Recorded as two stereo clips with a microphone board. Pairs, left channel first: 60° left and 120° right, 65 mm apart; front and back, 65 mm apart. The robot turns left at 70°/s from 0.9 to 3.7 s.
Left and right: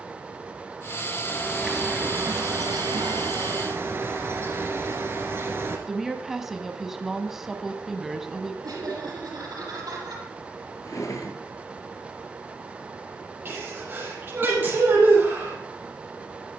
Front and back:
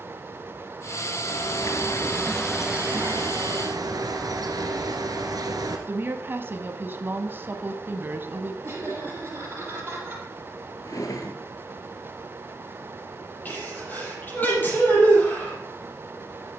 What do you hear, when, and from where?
1.2 s a bird: straight ahead, 1.8 m; by 5.8 s 175° right, 1.8 m
5.9 s a woman speaking: 155° left, 1.1 m
8.6 s laughter: 120° right, 6 m
10.8 s a drawer: 25° left, 1.5 m
13.4 s a sneeze: 65° right, 6.5 m